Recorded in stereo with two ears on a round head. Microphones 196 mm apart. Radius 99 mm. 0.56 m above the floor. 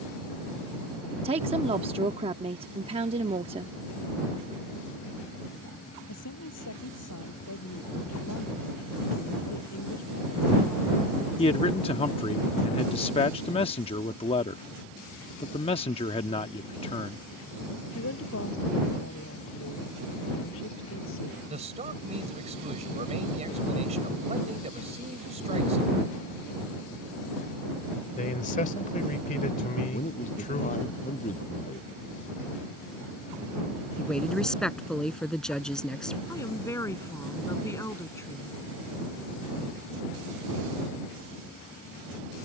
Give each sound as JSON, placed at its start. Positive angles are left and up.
{"t": 1.2, "sound": "a woman speaking", "side_deg": -25}
{"t": 6.1, "sound": "a woman speaking", "side_deg": 85}
{"t": 11.4, "sound": "a man speaking", "side_deg": 25}
{"t": 17.9, "sound": "a woman speaking", "side_deg": 60}
{"t": 21.5, "sound": "a man speaking", "side_deg": -30}
{"t": 28.2, "sound": "a man speaking", "side_deg": 35}
{"t": 29.9, "sound": "a man speaking", "side_deg": 35}
{"t": 34.0, "sound": "a woman speaking", "side_deg": 5}
{"t": 36.3, "sound": "a woman speaking", "side_deg": 10}